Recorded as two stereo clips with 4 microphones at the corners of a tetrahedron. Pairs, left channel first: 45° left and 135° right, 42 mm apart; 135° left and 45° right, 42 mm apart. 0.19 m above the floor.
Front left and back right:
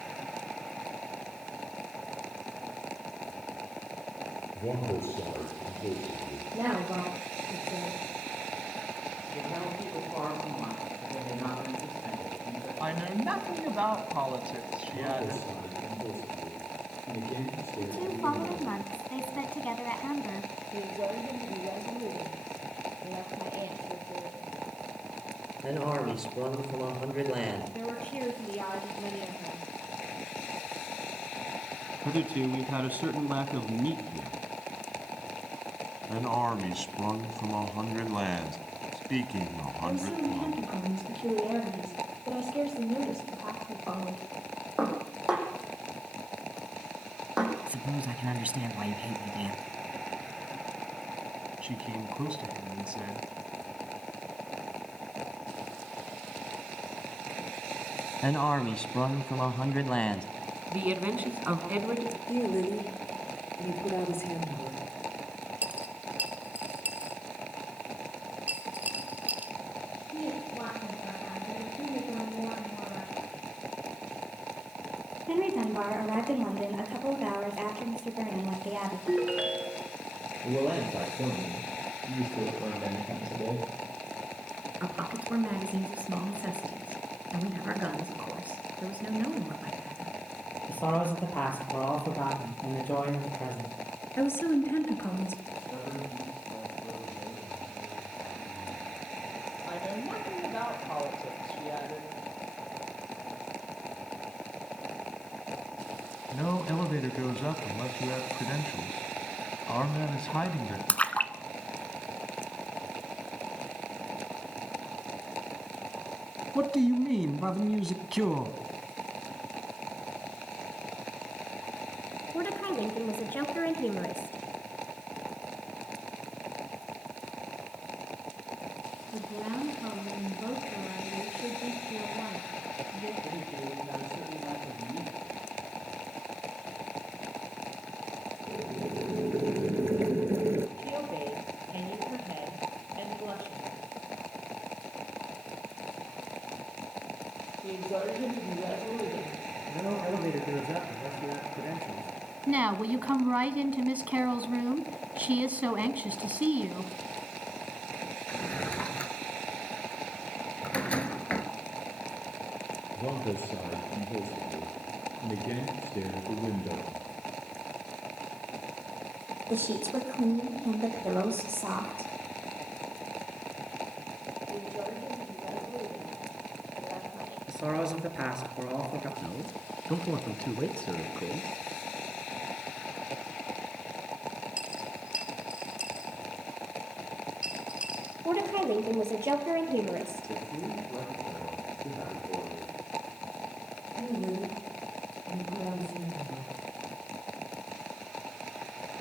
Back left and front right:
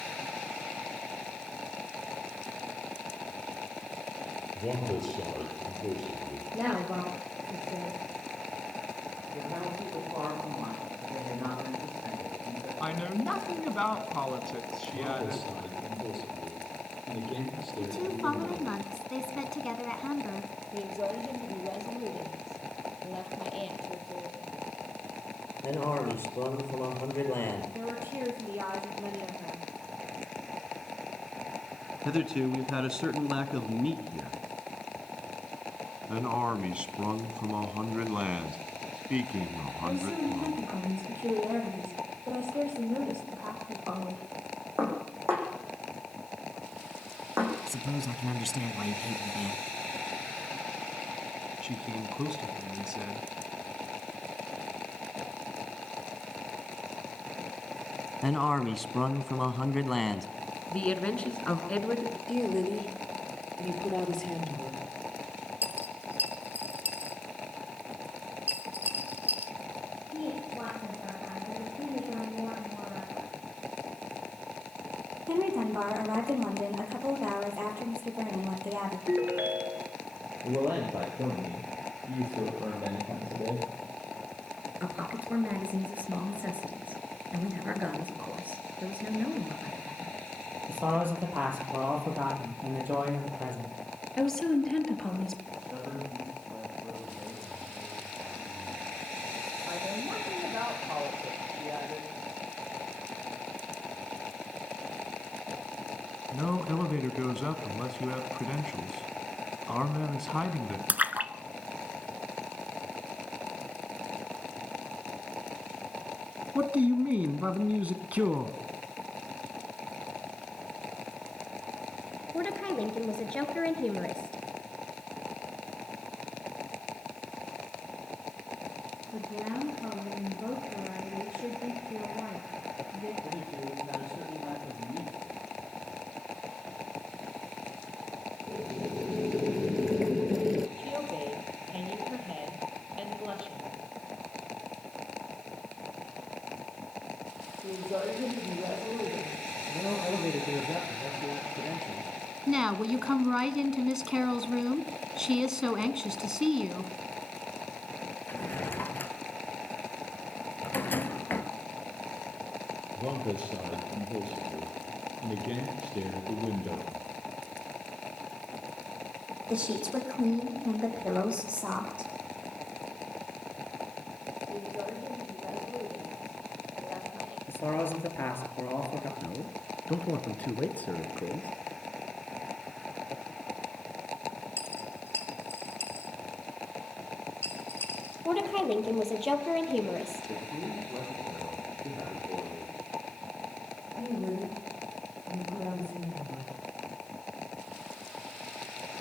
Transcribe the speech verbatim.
Rumble starts conclusively. Now, Bob, he said. You tell people far from much, because they're not understanding. I know nothing about politics, she added. And again, the two following months they spent together at Hamburg. He exhorted him to be resolute and left my aunt to afford him. An army sprung from a hundred lands. There were tears in the eyes of many of them. Hitherto we've had a certain lack of meat here. An army sprung from a hundred lands, speaking a hundred tongues. I certainly hinted on these peculiarities, but I scarcely noticed the path we followed. Suppose I can understand why you hate me, Dan. She came close to him and said, An army sprung from a hundred lands. The Adventures of Edward. Dear Lily, and he put out his hand to her. Henry Dunbar arrived in London a couple of hours after Mister Vernon left the Abbey. We will end by filming. Do you feel for many times a day? Our pockets were magazines of small necessities, and we had our guns, of course. There was no knowing what might happen. The sorrows of the past were all forgotten in the joy of the present. I was so intent upon this. I know nothing about politics, she added. No elevator goes up unless you have credentials. Our man is hiding it. What do you mean by the music cure? Mordecai Lincoln was a joker and humorist. The ground color in both varieties should be pure white. This indicates that a certain lack of meat. She obeyed, hanging her head and blushing. He exhorted him to be resolute. No elevator goes up unless you have credentials. Now, will you come right into Miss Carroll's room? She is so anxious to see you. Bronco sighed convulsively and again stared at the window. The sheets were clean and the pillows soft. The sorrows of the past were all forgotten. No, don't want them too late, sir, of course. Mordecai Lincoln was a joker and humorist.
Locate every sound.
4.5 s a man speaking: 50° left, 4.5 m; by 6.4 s 40° left, 5 m
6.5 s a woman speaking: 105° right, 5.5 m
9.3 s a woman speaking: 35° right, 9.5 m
12.8 s a woman speaking: 155° right, 1.7 m
14.9 s a man speaking: 35° left, 5.5 m
17.8 s a woman speaking: 65° left, 1.7 m
20.7 s a woman speaking: 135° right, 5.5 m
25.6 s a man speaking: 150° left, 4 m
27.7 s a woman speaking: 15° right, 5 m
32.0 s a man speaking: 110° right, 1.6 m
36.1 s a man speaking: 55° right, 1.3 m
39.8 s a woman speaking: 65° right, 7 m
44.8 s dishes clattering: 65° right, 6 m
47.7 s a man speaking: 135° right, 1.5 m
51.6 s a man speaking: 100° right, 1.9 m
58.2 s a man speaking: 45° left, 1.0 m
60.7 s a woman speaking: 170° right, 2.5 m
62.3 s a woman speaking: 55° left, 3.5 m
65.6 s a dropped coin: 85° right, 1.4 m
70.1 s a woman speaking: 15° left, 9.5 m
75.3 s a woman speaking: 70° right, 5 m
79.1 s a ringtone: 65° right, 1.7 m
80.4 s a man speaking: 60° right, 4.5 m
84.8 s a woman speaking: 85° right, 3 m
90.7 s a man speaking: 5° right, 5.5 m
94.2 s a woman speaking: 50° left, 3.5 m
95.5 s a man speaking: 15° left, 9.5 m
99.7 s a woman speaking: 25° right, 5.5 m
106.3 s a man speaking: 25° left, 1.5 m
110.9 s a splash: 10° right, 1.1 m
116.5 s a man speaking: 55° right, 1.2 m
122.3 s a woman speaking: 75° left, 2 m
129.1 s a woman speaking: 85° right, 3 m
133.2 s a man speaking: 90° right, 5.5 m
138.5 s boiling: 120° right, 1.6 m
140.8 s a woman speaking: 110° right, 5 m
147.6 s a woman speaking: 20° right, 7 m
149.7 s a man speaking: 140° right, 4 m
152.5 s a woman speaking: 110° right, 1.5 m
158.3 s a drawer: 105° left, 1.1 m
162.9 s a man speaking: 15° left, 3.5 m
169.5 s a woman speaking: 105° right, 7 m
174.5 s a woman speaking: 100° right, 7.5 m
177.5 s a man speaking: 150° left, 3.5 m
179.2 s a man speaking: 100° left, 2 m
184.6 s a dropped coin: 160° left, 5 m
188.2 s a woman speaking: 135° right, 4 m
190.3 s a man speaking: 25° right, 6 m
194.0 s a woman speaking: 35° right, 8.5 m